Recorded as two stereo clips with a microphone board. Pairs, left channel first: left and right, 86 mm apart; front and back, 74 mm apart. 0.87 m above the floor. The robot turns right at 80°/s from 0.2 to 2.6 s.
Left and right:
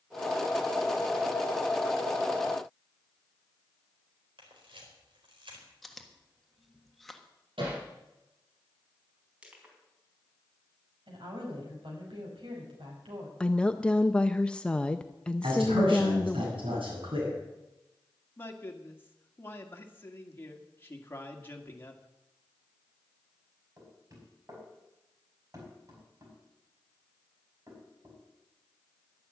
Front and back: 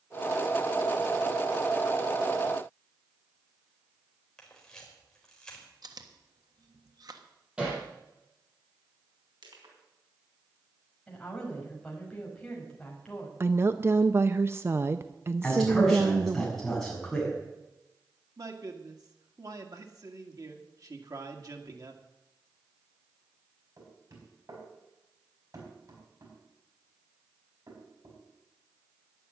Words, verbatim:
I knelt down by her side, and As to sitting down Persians, the time is not so clear. My goodness, why am I sitting here? She cried, jumping up.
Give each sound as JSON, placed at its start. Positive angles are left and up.
{"t": 4.4, "sound": "a camera shutter", "azimuth_deg": -80, "distance_m": 4.5}
{"t": 5.8, "sound": "chewing", "azimuth_deg": 175, "distance_m": 1.4}
{"t": 7.6, "sound": "hammering", "azimuth_deg": -105, "distance_m": 8.0}
{"t": 9.4, "sound": "crushing", "azimuth_deg": -170, "distance_m": 4.0}
{"t": 11.1, "sound": "a woman speaking", "azimuth_deg": -80, "distance_m": 5.0}
{"t": 13.4, "sound": "a woman speaking", "azimuth_deg": 160, "distance_m": 0.6}
{"t": 15.4, "sound": "a man speaking", "azimuth_deg": -90, "distance_m": 8.0}
{"t": 18.4, "sound": "a man speaking", "azimuth_deg": 150, "distance_m": 1.9}
{"t": 23.8, "sound": "knocking", "azimuth_deg": -140, "distance_m": 4.5}